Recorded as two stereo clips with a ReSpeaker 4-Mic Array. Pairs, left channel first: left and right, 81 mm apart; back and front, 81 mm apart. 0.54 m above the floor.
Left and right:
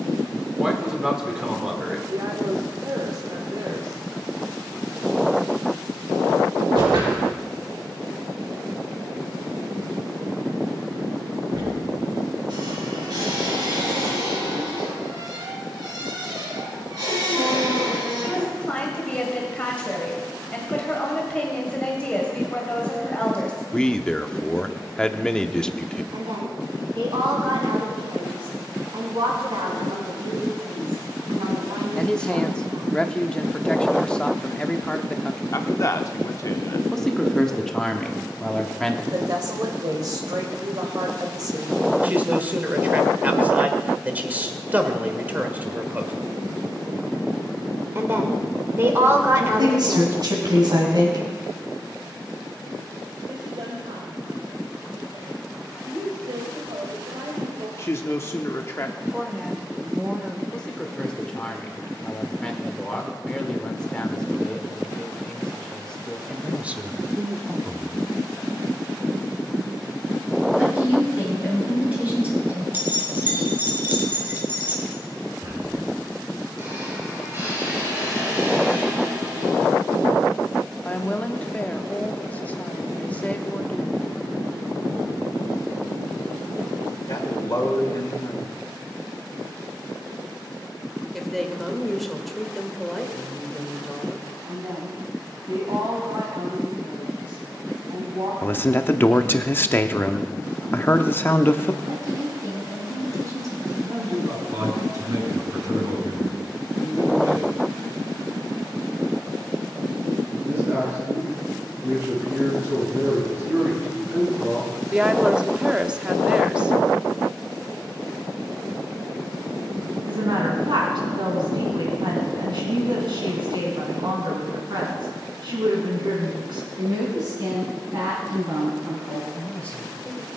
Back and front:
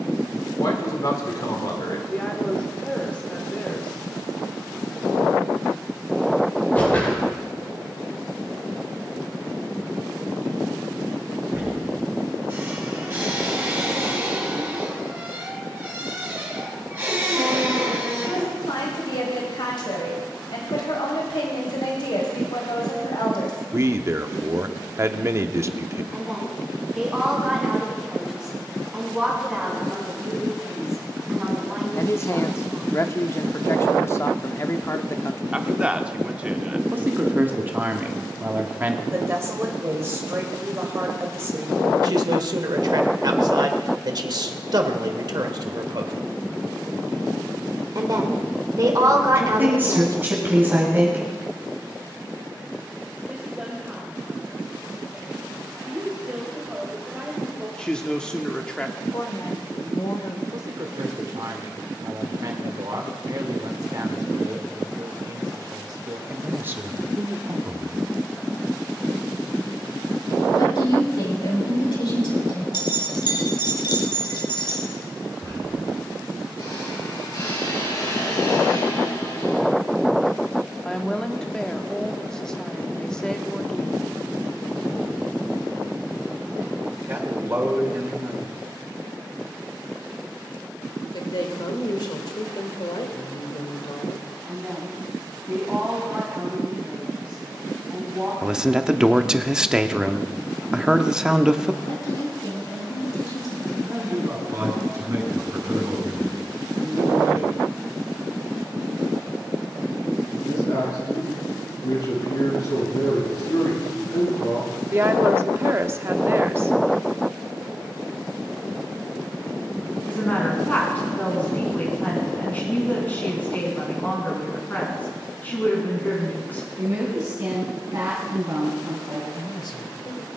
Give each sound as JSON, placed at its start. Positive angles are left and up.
{"t": 0.6, "sound": "a man speaking", "azimuth_deg": -170, "distance_m": 2.0}
{"t": 2.1, "sound": "a woman speaking", "azimuth_deg": -115, "distance_m": 1.2}
{"t": 6.7, "sound": "a whoosh", "azimuth_deg": -110, "distance_m": 6.5}
{"t": 11.5, "sound": "a squeak", "azimuth_deg": -65, "distance_m": 5.5}
{"t": 18.2, "sound": "a woman speaking", "azimuth_deg": 165, "distance_m": 2.0}
{"t": 23.7, "sound": "a man speaking", "azimuth_deg": 15, "distance_m": 0.7}
{"t": 26.1, "sound": "a woman speaking", "azimuth_deg": -80, "distance_m": 5.0}
{"t": 31.9, "sound": "a man speaking", "azimuth_deg": 160, "distance_m": 0.7}
{"t": 35.5, "sound": "a man speaking", "azimuth_deg": 65, "distance_m": 0.9}
{"t": 36.9, "sound": "a man speaking", "azimuth_deg": 15, "distance_m": 1.1}
{"t": 39.1, "sound": "a woman speaking", "azimuth_deg": -60, "distance_m": 2.0}
{"t": 42.0, "sound": "a man speaking", "azimuth_deg": -25, "distance_m": 1.4}
{"t": 48.0, "sound": "a woman speaking", "azimuth_deg": -35, "distance_m": 2.0}
{"t": 49.4, "sound": "a woman speaking", "azimuth_deg": -65, "distance_m": 4.0}
{"t": 53.3, "sound": "a woman speaking", "azimuth_deg": -75, "distance_m": 2.0}
{"t": 57.8, "sound": "a man speaking", "azimuth_deg": 110, "distance_m": 0.9}
{"t": 59.1, "sound": "a woman speaking", "azimuth_deg": -165, "distance_m": 1.8}
{"t": 60.5, "sound": "a man speaking", "azimuth_deg": 15, "distance_m": 2.0}
{"t": 66.3, "sound": "a man speaking", "azimuth_deg": -35, "distance_m": 0.9}
{"t": 70.5, "sound": "a woman speaking", "azimuth_deg": -160, "distance_m": 7.5}
{"t": 72.7, "sound": "keys jangling", "azimuth_deg": -155, "distance_m": 2.5}
{"t": 75.4, "sound": "a squeak", "azimuth_deg": -150, "distance_m": 7.0}
{"t": 80.8, "sound": "a woman speaking", "azimuth_deg": 115, "distance_m": 1.0}
{"t": 87.1, "sound": "a man speaking", "azimuth_deg": 50, "distance_m": 2.0}
{"t": 91.1, "sound": "a woman speaking", "azimuth_deg": 180, "distance_m": 1.7}
{"t": 94.5, "sound": "a woman speaking", "azimuth_deg": -75, "distance_m": 3.5}
{"t": 98.4, "sound": "a man speaking", "azimuth_deg": 70, "distance_m": 0.6}
{"t": 101.8, "sound": "a woman speaking", "azimuth_deg": -140, "distance_m": 4.5}
{"t": 103.8, "sound": "a man speaking", "azimuth_deg": -50, "distance_m": 6.0}
{"t": 110.4, "sound": "a man speaking", "azimuth_deg": -150, "distance_m": 7.5}
{"t": 114.9, "sound": "a woman speaking", "azimuth_deg": -25, "distance_m": 0.8}
{"t": 120.0, "sound": "a woman speaking", "azimuth_deg": -110, "distance_m": 5.0}
{"t": 126.8, "sound": "a woman speaking", "azimuth_deg": -50, "distance_m": 4.0}
{"t": 129.3, "sound": "a man speaking", "azimuth_deg": 160, "distance_m": 2.0}